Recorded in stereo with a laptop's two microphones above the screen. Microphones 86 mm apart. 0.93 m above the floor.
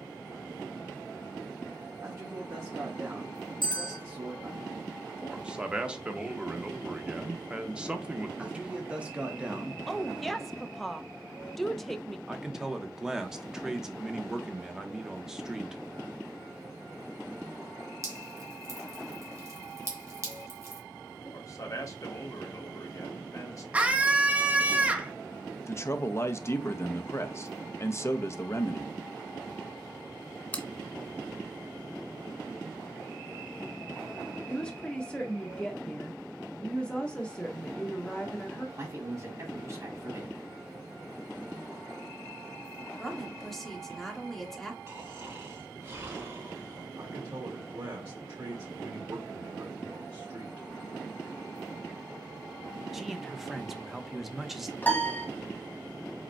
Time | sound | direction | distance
2.0 | a man speaking | 40° right (ahead or behind) | 1.4 m
3.6 | a bell | 75° left (ahead or behind) | 0.7 m
5.2 | a man speaking | 15° right (ahead or behind) | 0.5 m
8.4 | a man speaking | 15° right (ahead or behind) | 1.1 m
9.9 | a woman speaking | 5° left (ahead or behind) | 0.6 m
12.3 | a man speaking | 5° right (ahead or behind) | 0.8 m
18.0 | dripping | 40° right (ahead or behind) | 1.9 m
21.2 | a man speaking | 45° left (ahead or behind) | 1.5 m
23.7 | a scream | 15° right (ahead or behind) | 0.6 m
25.7 | a man speaking | 35° left (ahead or behind) | 0.7 m
30.5 | chewing | 15° left (ahead or behind) | 0.5 m
34.5 | a woman speaking | 15° left (ahead or behind) | 0.6 m
38.8 | a man speaking | 40° right (ahead or behind) | 3 m
43.0 | a woman speaking | 5° left (ahead or behind) | 1.7 m
44.9 | snoring | 35° right (ahead or behind) | 2.5 m
47.0 | a man speaking | 55° right (ahead or behind) | 1.4 m
52.9 | a man speaking | 5° right (ahead or behind) | 0.8 m
54.8 | a piano | 25° left (ahead or behind) | 1.4 m